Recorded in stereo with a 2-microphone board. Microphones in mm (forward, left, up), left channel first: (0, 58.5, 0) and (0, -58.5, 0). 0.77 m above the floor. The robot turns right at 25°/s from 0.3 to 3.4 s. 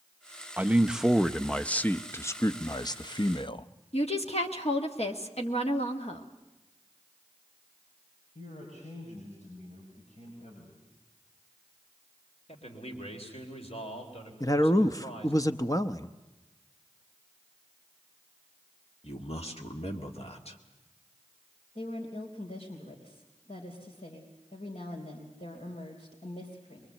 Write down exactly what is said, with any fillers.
I leaned forward in my seat to scrutinize the female. You just catch hold of this and run along home. Here a change in his demeanor became evident. Captain Libre soon resolved on a... It had a roof. It was a dwelling. You must remember that. They were an ill-conditioned race. That is to say, every now and then there emerged a miscreant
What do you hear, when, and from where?
0.6 s a man speaking: 15° right, 0.6 m; by 3.7 s 55° left, 0.6 m
3.9 s a woman speaking: 60° left (ahead or behind), 1.8 m
8.3 s a man speaking: 75° left (ahead or behind), 6 m
12.5 s a man speaking: 60° left (ahead or behind), 3 m
14.4 s a man speaking: 30° left (ahead or behind), 0.7 m
19.0 s a man speaking: 55° left (ahead or behind), 2 m
21.8 s a woman speaking: 75° left (ahead or behind), 3.5 m